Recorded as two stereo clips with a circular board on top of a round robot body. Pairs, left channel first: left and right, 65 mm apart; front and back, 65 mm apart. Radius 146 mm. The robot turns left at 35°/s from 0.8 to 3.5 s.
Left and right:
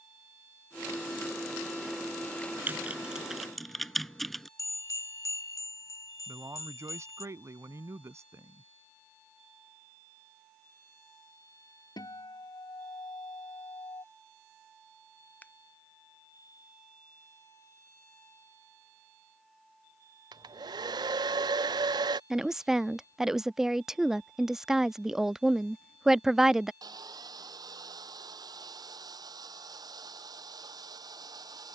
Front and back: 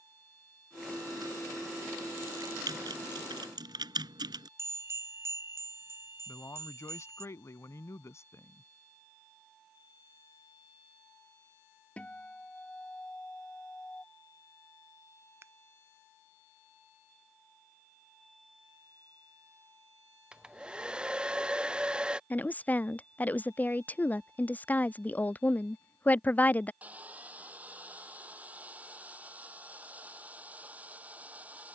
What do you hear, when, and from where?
2.7 s typing on a keyboard: 155° right; by 4.5 s 175° left
4.6 s a bell: 130° left
6.3 s a man speaking: 45° right
12.0 s a guitar: 75° left
15.4 s scissors: 145° left
20.3 s a hair dryer: 100° right
22.3 s a woman speaking: 15° right
26.8 s sawing: 110° right